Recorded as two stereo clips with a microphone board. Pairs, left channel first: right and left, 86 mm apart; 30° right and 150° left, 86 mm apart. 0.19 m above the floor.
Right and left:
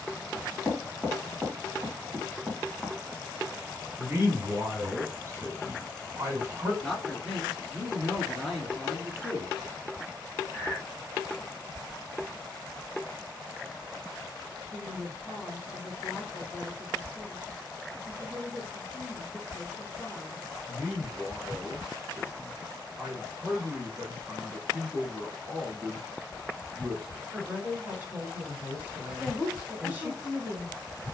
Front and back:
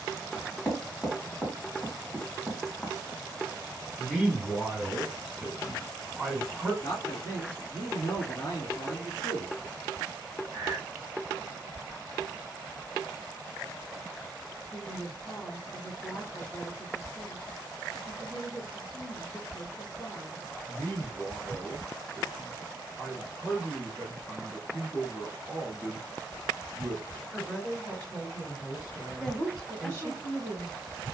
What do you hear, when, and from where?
0.3 s knocking: 30° left, 1.2 m
4.0 s a man speaking: 50° left, 1.9 m
6.8 s a man speaking: 5° right, 2 m
10.5 s breathing: 30° right, 1.7 m
14.7 s a woman speaking: 40° right, 1.3 m
20.7 s a man speaking: 20° left, 1.2 m
27.3 s a woman speaking: 25° left, 1.5 m
29.2 s a woman speaking: 20° left, 1.2 m